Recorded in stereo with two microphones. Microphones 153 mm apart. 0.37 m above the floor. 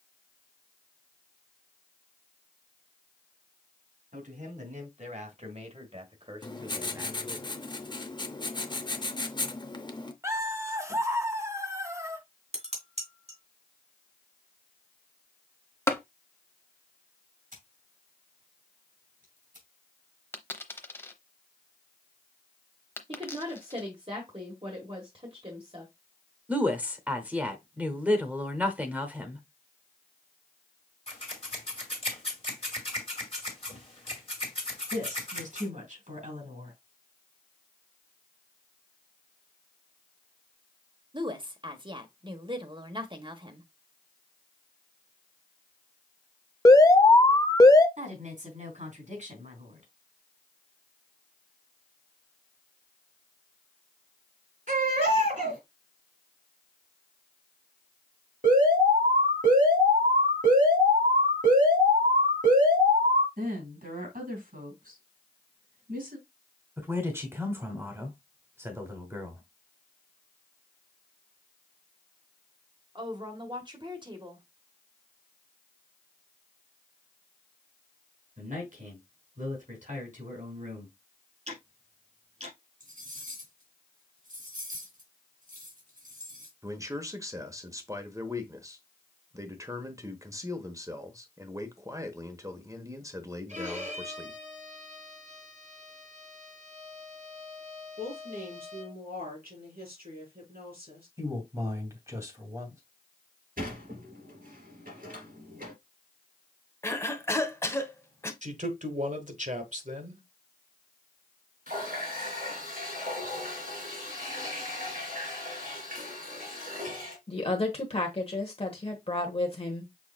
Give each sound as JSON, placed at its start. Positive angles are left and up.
{"t": 4.1, "sound": "a man speaking", "side_deg": -60, "distance_m": 2.5}
{"t": 6.4, "sound": "writing", "side_deg": 30, "distance_m": 0.6}
{"t": 10.2, "sound": "laughter", "side_deg": -20, "distance_m": 0.8}
{"t": 12.5, "sound": "dishes clattering", "side_deg": -45, "distance_m": 2.5}
{"t": 15.9, "sound": "tapping", "side_deg": 15, "distance_m": 0.7}
{"t": 17.5, "sound": "scissors", "side_deg": -65, "distance_m": 3.0}
{"t": 20.3, "sound": "a dropped coin", "side_deg": 15, "distance_m": 0.8}
{"t": 23.1, "sound": "a woman speaking", "side_deg": -40, "distance_m": 1.4}
{"t": 26.5, "sound": "a woman speaking", "side_deg": -10, "distance_m": 0.9}
{"t": 31.1, "sound": "scissors", "side_deg": 40, "distance_m": 2.0}
{"t": 34.9, "sound": "a woman speaking", "side_deg": -55, "distance_m": 4.0}
{"t": 41.1, "sound": "a woman speaking", "side_deg": -35, "distance_m": 1.1}
{"t": 46.6, "sound": "an alarm", "side_deg": 25, "distance_m": 0.6}
{"t": 48.0, "sound": "a woman speaking", "side_deg": -55, "distance_m": 4.0}
{"t": 54.7, "sound": "a baby crying", "side_deg": -60, "distance_m": 3.5}
{"t": 58.4, "sound": "an alarm", "side_deg": -65, "distance_m": 3.0}
{"t": 63.4, "sound": "a woman speaking", "side_deg": -70, "distance_m": 3.0}
{"t": 66.8, "sound": "a man speaking", "side_deg": -15, "distance_m": 1.2}
{"t": 73.0, "sound": "a woman speaking", "side_deg": -30, "distance_m": 1.6}
{"t": 78.4, "sound": "a man speaking", "side_deg": -60, "distance_m": 2.5}
{"t": 81.5, "sound": "ticking", "side_deg": -50, "distance_m": 3.0}
{"t": 82.8, "sound": "cutlery clinking", "side_deg": -60, "distance_m": 2.5}
{"t": 86.6, "sound": "a man speaking", "side_deg": -20, "distance_m": 1.0}
{"t": 93.5, "sound": "a violin", "side_deg": -55, "distance_m": 3.0}
{"t": 98.0, "sound": "a woman speaking", "side_deg": -75, "distance_m": 4.5}
{"t": 101.2, "sound": "a man speaking", "side_deg": -20, "distance_m": 2.0}
{"t": 103.6, "sound": "a sliding door", "side_deg": -65, "distance_m": 3.0}
{"t": 106.8, "sound": "a cough", "side_deg": 15, "distance_m": 1.0}
{"t": 108.4, "sound": "a man speaking", "side_deg": -55, "distance_m": 1.3}
{"t": 111.7, "sound": "a running tap", "side_deg": -65, "distance_m": 2.5}
{"t": 117.3, "sound": "a woman speaking", "side_deg": 40, "distance_m": 1.1}